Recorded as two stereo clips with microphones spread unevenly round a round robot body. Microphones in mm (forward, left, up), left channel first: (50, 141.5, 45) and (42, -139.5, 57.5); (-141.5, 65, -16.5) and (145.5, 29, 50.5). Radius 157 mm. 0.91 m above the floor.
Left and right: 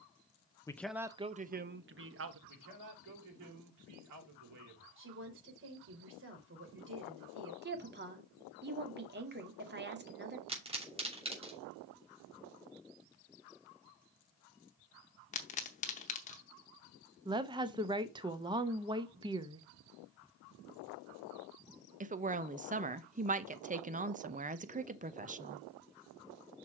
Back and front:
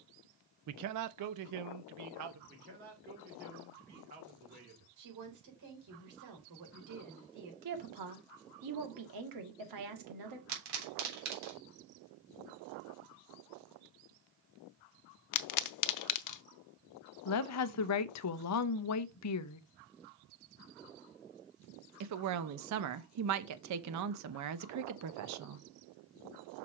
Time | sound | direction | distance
0.7 | a man speaking | 15° left | 0.6 m
2.5 | a man speaking | 70° right | 3.5 m
5.0 | a woman speaking | 45° right | 3.5 m
7.6 | a woman speaking | 40° right | 2.0 m
10.5 | a pop | 20° right | 3.5 m
15.3 | a pop | 155° left | 0.6 m
17.2 | a woman speaking | 170° right | 0.5 m
22.0 | a woman speaking | 35° right | 0.8 m